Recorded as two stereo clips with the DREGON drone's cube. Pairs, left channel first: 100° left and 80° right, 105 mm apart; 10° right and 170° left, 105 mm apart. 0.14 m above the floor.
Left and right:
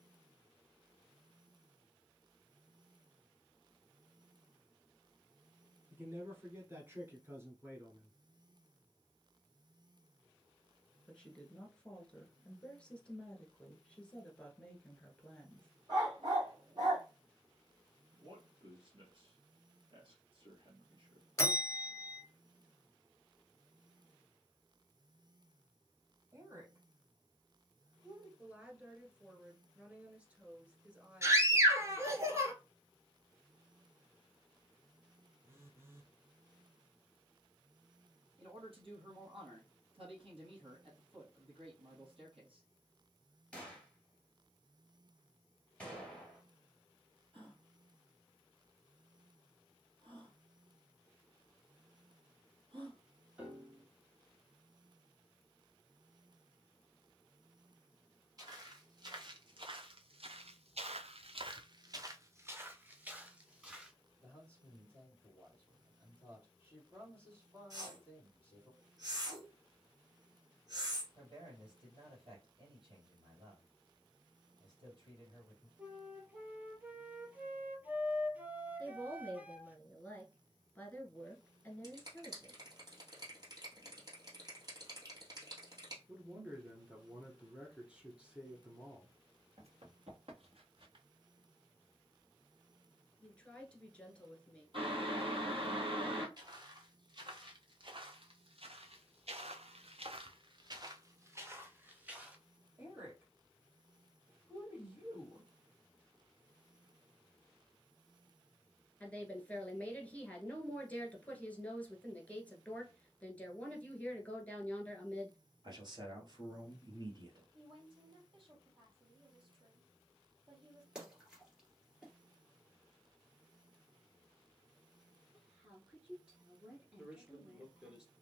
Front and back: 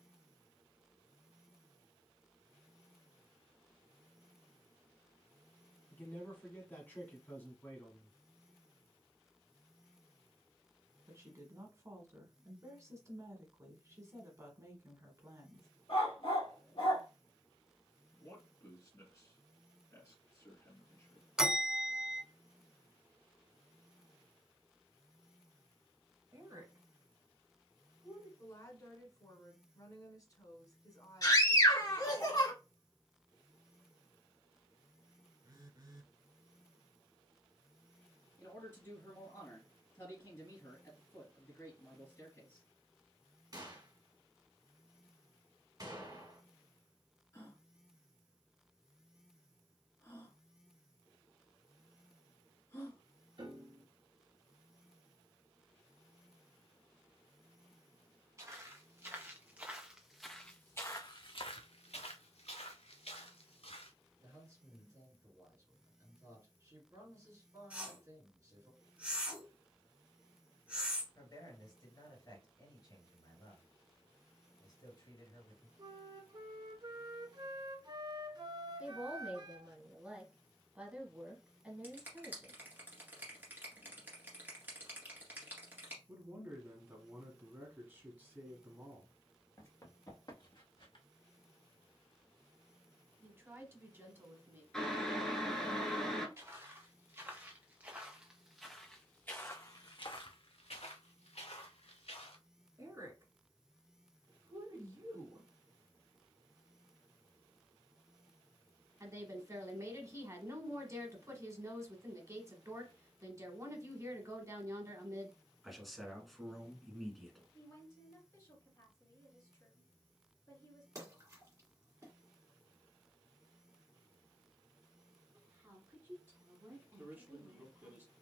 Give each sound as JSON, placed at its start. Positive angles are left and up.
{"t": 5.9, "sound": "a man speaking", "azimuth_deg": -55, "distance_m": 1.3}
{"t": 11.1, "sound": "a woman speaking", "azimuth_deg": 170, "distance_m": 1.3}
{"t": 15.9, "sound": "a dog barking", "azimuth_deg": -30, "distance_m": 2.0}
{"t": 18.1, "sound": "a man speaking", "azimuth_deg": -60, "distance_m": 2.0}
{"t": 21.4, "sound": "a bell", "azimuth_deg": 90, "distance_m": 0.8}
{"t": 26.3, "sound": "a woman speaking", "azimuth_deg": -135, "distance_m": 2.5}
{"t": 28.4, "sound": "a woman speaking", "azimuth_deg": -10, "distance_m": 1.4}
{"t": 31.2, "sound": "a scream", "azimuth_deg": -35, "distance_m": 1.6}
{"t": 35.4, "sound": "a phone buzzing", "azimuth_deg": -140, "distance_m": 0.8}
{"t": 38.4, "sound": "a man speaking", "azimuth_deg": -75, "distance_m": 2.5}
{"t": 43.5, "sound": "a gunshot", "azimuth_deg": 175, "distance_m": 2.0}
{"t": 47.3, "sound": "a gasp", "azimuth_deg": -65, "distance_m": 2.0}
{"t": 53.4, "sound": "a piano", "azimuth_deg": -155, "distance_m": 1.2}
{"t": 58.4, "sound": "footsteps", "azimuth_deg": -130, "distance_m": 1.6}
{"t": 64.2, "sound": "a man speaking", "azimuth_deg": -140, "distance_m": 2.5}
{"t": 67.7, "sound": "a whoosh", "azimuth_deg": -120, "distance_m": 2.0}
{"t": 71.2, "sound": "a man speaking", "azimuth_deg": -60, "distance_m": 3.0}
{"t": 75.8, "sound": "a flute", "azimuth_deg": -150, "distance_m": 0.6}
{"t": 78.8, "sound": "a woman speaking", "azimuth_deg": 120, "distance_m": 1.4}
{"t": 81.8, "sound": "a finger snap", "azimuth_deg": -120, "distance_m": 1.9}
{"t": 86.1, "sound": "a man speaking", "azimuth_deg": -145, "distance_m": 1.1}
{"t": 89.6, "sound": "running footsteps", "azimuth_deg": -70, "distance_m": 2.0}
{"t": 93.2, "sound": "a woman speaking", "azimuth_deg": 160, "distance_m": 1.0}
{"t": 94.7, "sound": "boiling", "azimuth_deg": -95, "distance_m": 1.3}
{"t": 96.4, "sound": "footsteps", "azimuth_deg": -130, "distance_m": 2.0}
{"t": 102.8, "sound": "a woman speaking", "azimuth_deg": -140, "distance_m": 2.5}
{"t": 109.0, "sound": "a woman speaking", "azimuth_deg": 160, "distance_m": 1.2}
{"t": 115.6, "sound": "a man speaking", "azimuth_deg": -100, "distance_m": 1.6}
{"t": 117.5, "sound": "a woman speaking", "azimuth_deg": -65, "distance_m": 2.5}
{"t": 121.0, "sound": "a splash", "azimuth_deg": -155, "distance_m": 2.0}
{"t": 125.3, "sound": "a woman speaking", "azimuth_deg": -150, "distance_m": 1.2}
{"t": 127.0, "sound": "a man speaking", "azimuth_deg": -150, "distance_m": 1.6}